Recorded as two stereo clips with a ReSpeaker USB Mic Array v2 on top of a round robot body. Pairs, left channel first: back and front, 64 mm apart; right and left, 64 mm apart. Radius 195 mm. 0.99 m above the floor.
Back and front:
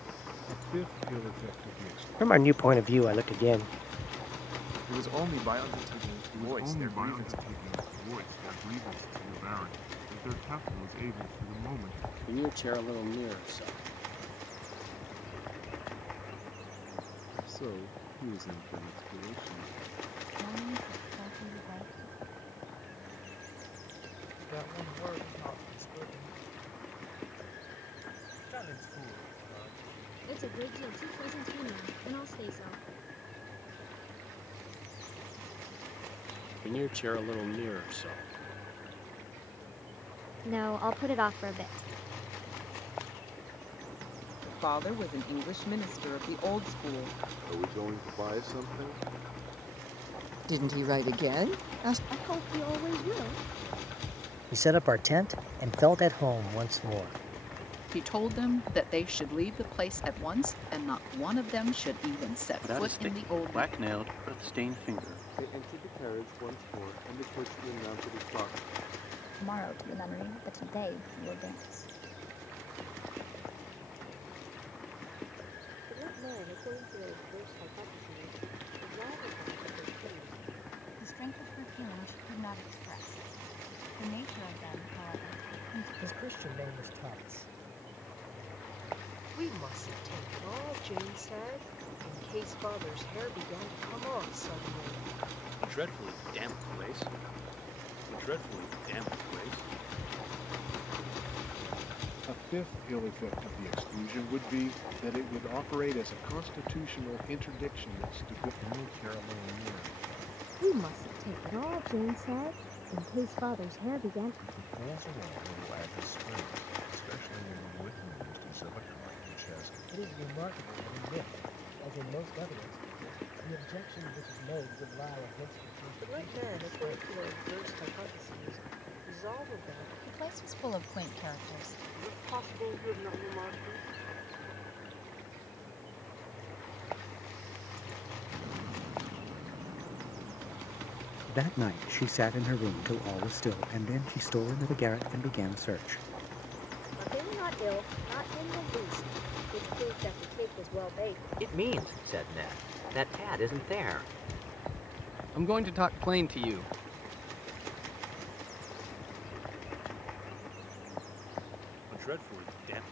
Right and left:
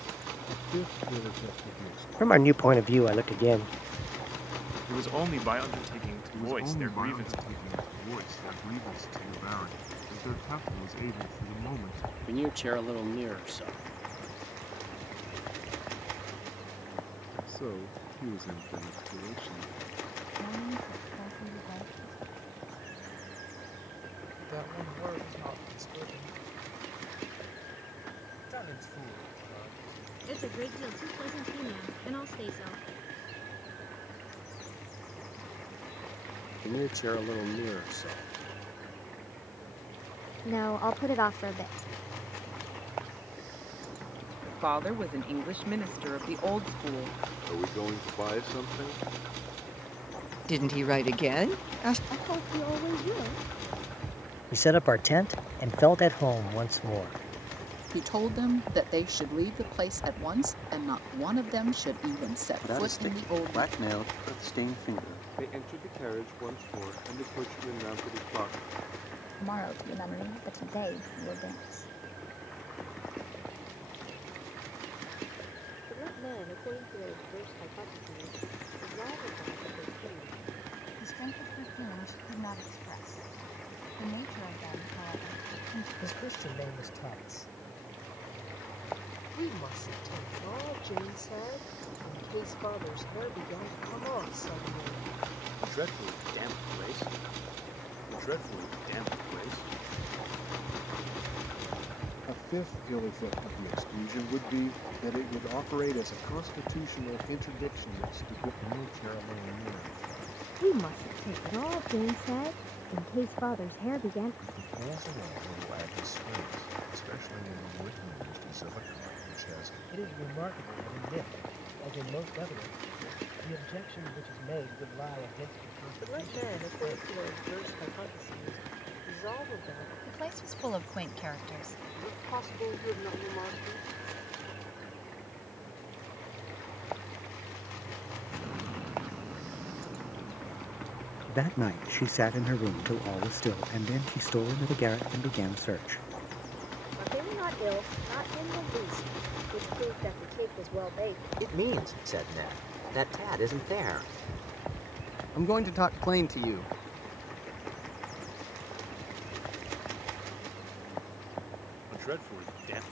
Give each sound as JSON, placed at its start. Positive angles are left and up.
{"t": 0.5, "sound": "a man speaking", "azimuth_deg": -75}
{"t": 2.2, "sound": "a man speaking", "azimuth_deg": -135}
{"t": 4.9, "sound": "a man speaking", "azimuth_deg": 10}
{"t": 6.3, "sound": "a man speaking", "azimuth_deg": -55}
{"t": 12.3, "sound": "a man speaking", "azimuth_deg": 180}
{"t": 17.3, "sound": "a man speaking", "azimuth_deg": -160}
{"t": 20.2, "sound": "a woman speaking", "azimuth_deg": -60}
{"t": 24.4, "sound": "a woman speaking", "azimuth_deg": 125}
{"t": 28.5, "sound": "a man speaking", "azimuth_deg": -125}
{"t": 30.3, "sound": "a woman speaking", "azimuth_deg": -165}
{"t": 36.6, "sound": "a man speaking", "azimuth_deg": -105}
{"t": 40.5, "sound": "a woman speaking", "azimuth_deg": -65}
{"t": 44.5, "sound": "a woman speaking", "azimuth_deg": 160}
{"t": 47.4, "sound": "a man speaking", "azimuth_deg": -15}
{"t": 50.5, "sound": "a woman speaking", "azimuth_deg": -10}
{"t": 52.1, "sound": "a woman speaking", "azimuth_deg": -110}
{"t": 54.5, "sound": "a man speaking", "azimuth_deg": -40}
{"t": 57.9, "sound": "a woman speaking", "azimuth_deg": 105}
{"t": 62.6, "sound": "a man speaking", "azimuth_deg": -70}
{"t": 65.4, "sound": "a man speaking", "azimuth_deg": -170}
{"t": 69.4, "sound": "a woman speaking", "azimuth_deg": -135}
{"t": 75.9, "sound": "a woman speaking", "azimuth_deg": -20}
{"t": 81.0, "sound": "a woman speaking", "azimuth_deg": -130}
{"t": 86.0, "sound": "a man speaking", "azimuth_deg": -50}
{"t": 89.4, "sound": "a woman speaking", "azimuth_deg": -85}
{"t": 95.6, "sound": "a man speaking", "azimuth_deg": 75}
{"t": 98.1, "sound": "a man speaking", "azimuth_deg": -120}
{"t": 102.3, "sound": "a man speaking", "azimuth_deg": -110}
{"t": 108.6, "sound": "a man speaking", "azimuth_deg": -70}
{"t": 110.6, "sound": "a woman speaking", "azimuth_deg": -30}
{"t": 114.4, "sound": "a man speaking", "azimuth_deg": 130}
{"t": 119.9, "sound": "a man speaking", "azimuth_deg": -160}
{"t": 126.0, "sound": "a woman speaking", "azimuth_deg": -40}
{"t": 130.1, "sound": "a woman speaking", "azimuth_deg": -165}
{"t": 132.0, "sound": "a woman speaking", "azimuth_deg": -50}
{"t": 138.3, "sound": "an explosion", "azimuth_deg": 20}
{"t": 141.3, "sound": "a man speaking", "azimuth_deg": -135}
{"t": 147.0, "sound": "a woman speaking", "azimuth_deg": 135}
{"t": 151.4, "sound": "a man speaking", "azimuth_deg": 65}
{"t": 155.3, "sound": "a man speaking", "azimuth_deg": -65}
{"t": 161.9, "sound": "a man speaking", "azimuth_deg": 45}